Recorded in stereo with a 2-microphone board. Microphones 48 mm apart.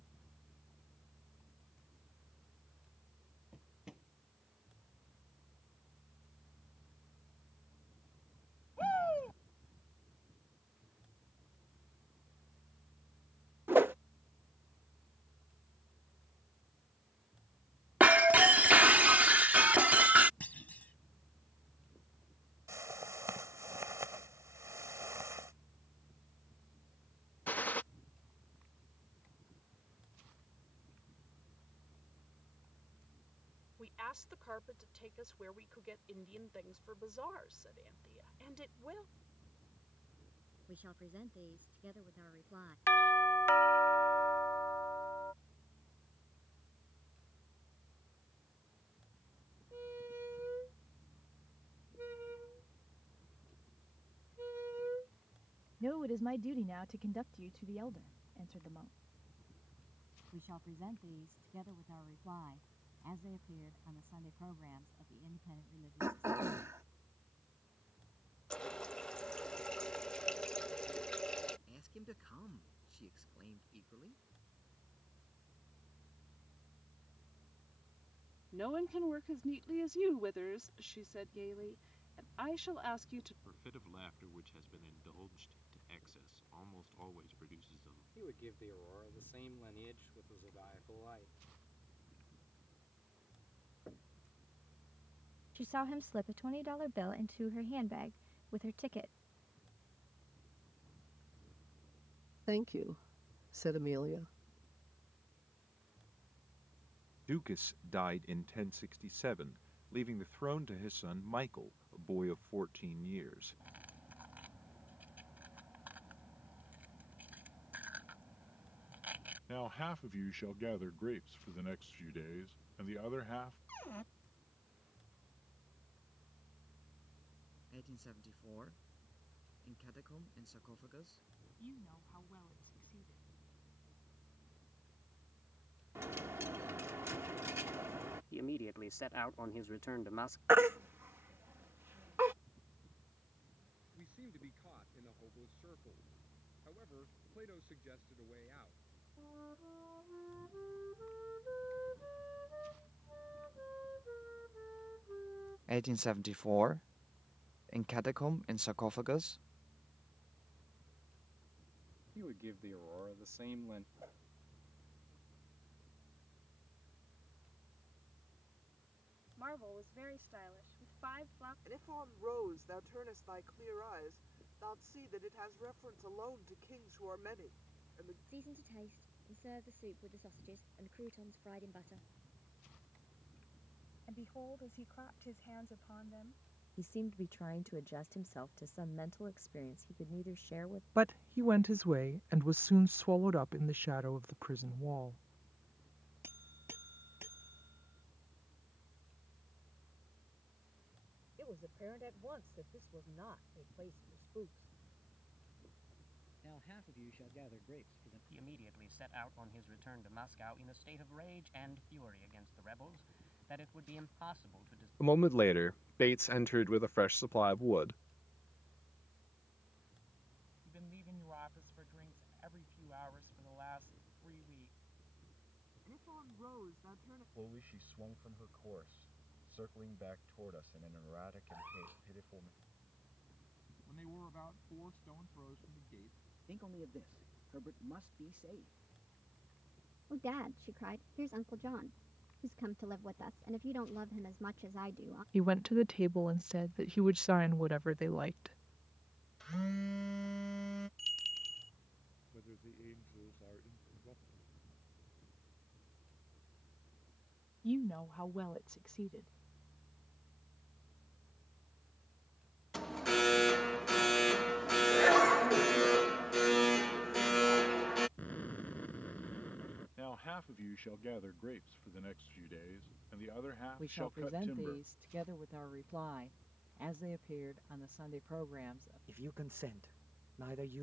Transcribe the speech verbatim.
We asked the carpet to take us where we could get Indian things for bazaars, said Anthea, and it will. We shall present these together with our reply. No, it is my duty now to conduct you to the elder, answered the monk. We shall present these together with our reply, as they appeared on the Sunday programs of the Independent Religious Society. Ask him to come, she exclaimed eagerly. No one can work as neatly as you, Withers, she said gaily, and I shall ask you to... Her fit of laughter, which has been indulged to excess, almost always produces a... He would give the Aurora the same lineage with the zodiacal light. She saw him slip a twenty dollar bill into her handbag with her ticket. Thank you, said Amelia. Ducas died in ten sixty-seven, leaving the throne to his son Michael, a boy of fourteen years. Now half of you shall gather grapes for the next few days, and the other half... eighteen seventy-four. In Catacomb and Sarcophagus. You know how well it succeeded. He immediately set out on his return to Moscow. We seem to be caught in a hopeless circle. However, Plato suggested a way out. eighteen seventy-four. In Catacomb and Sarcophagus. He would give the Aurora the same length. Marble was very stylish, with five flowers. And if on rose thou turnest thy clear eyes, thou'lt see that it has reference alone to kings who are many. And the season to taste, and serve the soup with the sausages and croutons fried in butter. And behold, as he clapped his hands upon them, he seemed to be trying to adjust himself to some mental experience he could neither share with... But he went his way, and was soon swallowed up in the shadow of the prison wall. It was apparent at once that this was not a place for spooks. Now half of you shall gather grapes for them. He immediately set out on his return to Moscow in a state of rage and fury against the rebels, that it would be impossible to... A moment later, Bates entered with a fresh supply of wood. You've been leaving your office for drinks every few hours for the last three weeks. And if on rose thou turn... Slowly she swung from her course, circling back toward us in an erratic and pitiful... When they were about four stone throws from the gate... Think only of this. Herbert must be saved. Oh, Dad, she cried, here's Uncle John, who's come to live with us, and if you don't love him as much as I do... I'll... He went to the table and said that he would sign whatever they liked. Whether the angels are incorruptible. You know how well it succeeded. Now half of you shall gather grapes for the next few days, and the other half we shall, shall cut timber. We shall present these together with our reply, as they appeared on the Sunday programs. If you consent, neither you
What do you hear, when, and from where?
3.5 s a drawer: 10° right (ahead or behind)
8.8 s a shout: 30° left (ahead or behind)
13.7 s a whoosh: 45° right (ahead or behind)
18.0 s breaking glass: 35° right (ahead or behind)
20.4 s a clunk: 35° left (ahead or behind)
22.7 s a whoosh: 85° right
27.5 s a gunshot: 35° left (ahead or behind)
33.8 s a woman speaking: 10° right (ahead or behind)
40.7 s a woman speaking: 30° right (ahead or behind)
42.9 s a doorbell: 55° left (ahead or behind)
49.7 s a squeak: 50° right (ahead or behind)
55.8 s a woman speaking: 10° right (ahead or behind)
60.3 s a woman speaking: 45° right (ahead or behind)
66.0 s throat clearing: 80° right
68.5 s a running tap: 20° left (ahead or behind)
71.7 s a man speaking: 10° right (ahead or behind)
78.5 s a woman speaking: 10° right (ahead or behind)
83.5 s a man speaking: 10° right (ahead or behind)
88.2 s a man speaking: 45° left (ahead or behind)
93.9 s knocking: 15° left (ahead or behind)
95.5 s a woman speaking: 40° right (ahead or behind)
102.5 s a woman speaking: 80° right
107.3 s a man speaking: 45° right (ahead or behind)
113.6 s cutlery clinking: 35° right (ahead or behind)
119.5 s a man speaking: 5° left (ahead or behind)
123.7 s a cupboard door: 40° left (ahead or behind)
127.7 s a man speaking: 5° left (ahead or behind)
131.6 s a woman speaking: 35° left (ahead or behind)
135.9 s a dropped coin: 60° right (ahead or behind)
138.3 s a man speaking: 85° left
140.5 s a baby crying: 55° right (ahead or behind)
143.9 s a man speaking: 25° right (ahead or behind)
149.2 s a flute: 15° right (ahead or behind)
155.7 s a man speaking: 15° right (ahead or behind)
162.2 s a man speaking: 70° right (ahead or behind)
163.9 s a whoosh: 85° right
169.4 s a woman speaking: 50° right (ahead or behind)
171.7 s a woman speaking: 70° right (ahead or behind)
178.3 s a woman speaking: 40° right (ahead or behind)
184.1 s a woman speaking: 55° left (ahead or behind)
186.8 s a woman speaking: 55° left (ahead or behind)
190.9 s a woman speaking: 45° right (ahead or behind)
196.2 s a buzzer: 50° right (ahead or behind)
201.4 s a woman speaking: 50° right (ahead or behind)
206.4 s a man speaking: 30° left (ahead or behind)
208.3 s a man speaking: 30° right (ahead or behind)
215.0 s a man speaking: 55° left (ahead or behind)
220.7 s a woman speaking: 40° right (ahead or behind)
225.8 s a woman speaking: 60° right (ahead or behind)
227.3 s a man speaking: 35° right (ahead or behind)
231.5 s a cat meowing: 40° right (ahead or behind)
233.9 s a man speaking: 30° left (ahead or behind)
236.5 s a man speaking: 35° right (ahead or behind)
240.1 s a woman speaking: 75° right (ahead or behind)
245.3 s a woman speaking: 20° right (ahead or behind)
249.4 s a phone buzzing: 10° left (ahead or behind)
251.0 s a bell: 5° left (ahead or behind)
252.3 s a man speaking: 45° left (ahead or behind)
257.6 s a woman speaking: 20° left (ahead or behind)
262.7 s an alarm: 5° left (ahead or behind)
268.2 s an explosion: 35° left (ahead or behind)
270.0 s a man speaking: 30° left (ahead or behind)
273.8 s a woman speaking: 40° right (ahead or behind)
279.1 s a man speaking: 50° right (ahead or behind)